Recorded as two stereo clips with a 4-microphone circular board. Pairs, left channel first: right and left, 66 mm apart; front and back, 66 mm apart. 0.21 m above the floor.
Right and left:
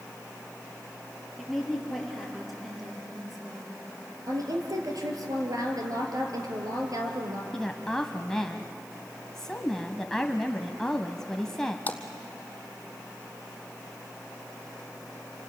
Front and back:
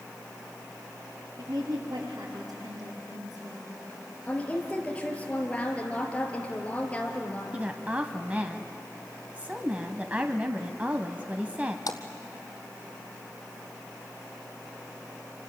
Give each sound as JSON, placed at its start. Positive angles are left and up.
{"t": 1.4, "sound": "a woman speaking", "azimuth_deg": 180, "distance_m": 4.5}
{"t": 4.3, "sound": "a woman speaking", "azimuth_deg": 70, "distance_m": 3.5}
{"t": 7.5, "sound": "a woman speaking", "azimuth_deg": -160, "distance_m": 1.0}
{"t": 11.9, "sound": "a splash", "azimuth_deg": -25, "distance_m": 1.5}